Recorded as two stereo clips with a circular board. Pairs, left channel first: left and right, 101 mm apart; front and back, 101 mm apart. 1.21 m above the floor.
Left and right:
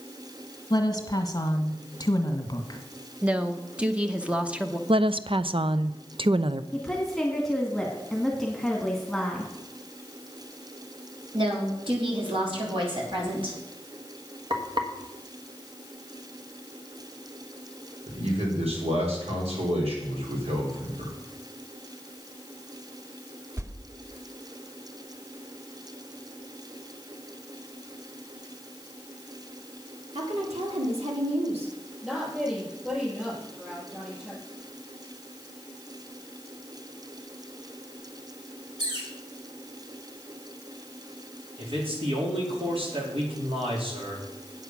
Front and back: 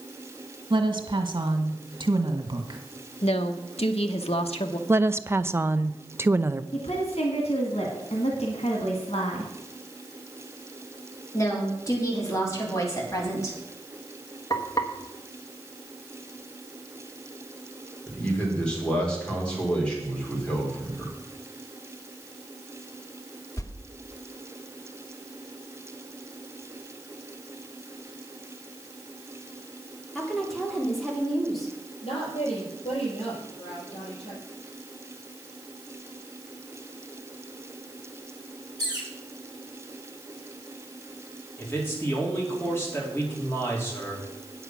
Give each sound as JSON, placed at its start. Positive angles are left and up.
{"t": 0.7, "sound": "a woman speaking", "azimuth_deg": 140, "distance_m": 1.5}
{"t": 3.2, "sound": "a woman speaking", "azimuth_deg": -10, "distance_m": 0.9}
{"t": 4.9, "sound": "a woman speaking", "azimuth_deg": -115, "distance_m": 0.5}
{"t": 6.7, "sound": "a woman speaking", "azimuth_deg": 0, "distance_m": 1.9}
{"t": 11.3, "sound": "a woman speaking", "azimuth_deg": -60, "distance_m": 3.5}
{"t": 14.5, "sound": "frying", "azimuth_deg": -50, "distance_m": 1.5}
{"t": 18.1, "sound": "a man speaking", "azimuth_deg": -80, "distance_m": 3.5}
{"t": 23.6, "sound": "a whoosh", "azimuth_deg": -40, "distance_m": 0.6}
{"t": 30.1, "sound": "a woman speaking", "azimuth_deg": -90, "distance_m": 2.5}
{"t": 32.0, "sound": "a woman speaking", "azimuth_deg": -10, "distance_m": 6.0}
{"t": 38.8, "sound": "a bird", "azimuth_deg": -130, "distance_m": 2.5}
{"t": 41.6, "sound": "a man speaking", "azimuth_deg": -70, "distance_m": 3.5}